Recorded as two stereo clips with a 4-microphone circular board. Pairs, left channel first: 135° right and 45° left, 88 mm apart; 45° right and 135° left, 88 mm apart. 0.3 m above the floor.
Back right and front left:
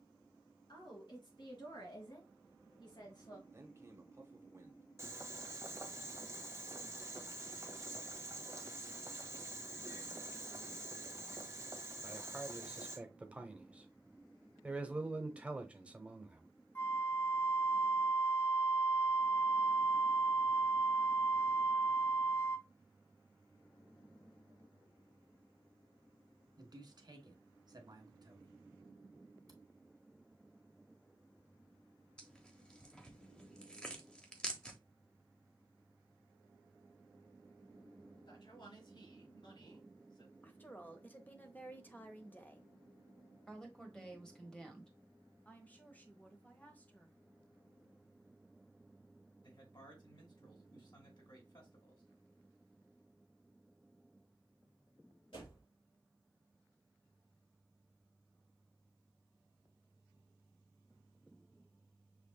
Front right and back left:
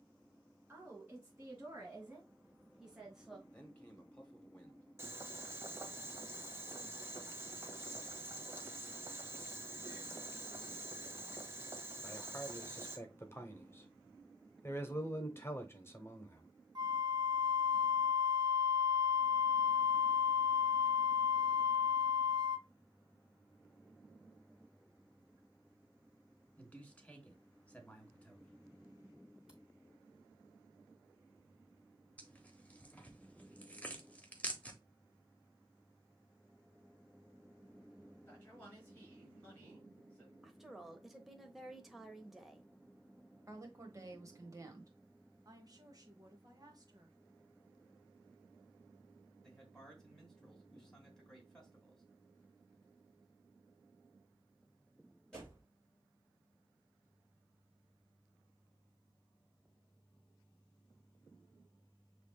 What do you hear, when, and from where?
0.7 s a woman speaking: 155° right, 3 m; by 3.4 s 140° right, 1.3 m
3.5 s a man speaking: 20° left, 1.0 m
5.0 s boiling: 90° left, 1.3 m
12.0 s a man speaking: 20° right, 1.0 m
16.8 s a flute: 165° left, 0.9 m
26.6 s a man speaking: 25° left, 1.7 m
29.5 s a camera shutter: 60° left, 1.7 m
32.2 s tearing paper: 80° right, 1.0 m
38.3 s a man speaking: 115° right, 4 m
40.4 s a woman speaking: 140° right, 0.9 m
43.5 s a woman speaking: 150° left, 1.5 m
45.5 s a woman speaking: 160° left, 1.6 m
49.4 s a man speaking: 130° right, 2.5 m
55.3 s a door slam: 125° right, 4 m